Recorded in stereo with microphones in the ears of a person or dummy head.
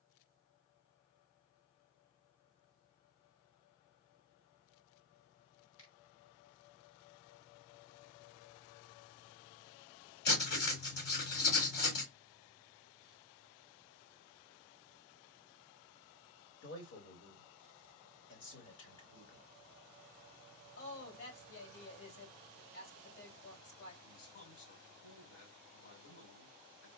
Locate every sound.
5.8 s a finger snap: 40° left (ahead or behind), 1.6 m
10.2 s writing: 65° left (ahead or behind), 3.5 m
16.6 s a man speaking: 80° left, 3 m
20.8 s a woman speaking: 65° left (ahead or behind), 2.5 m
24.0 s a man speaking: 80° left, 3 m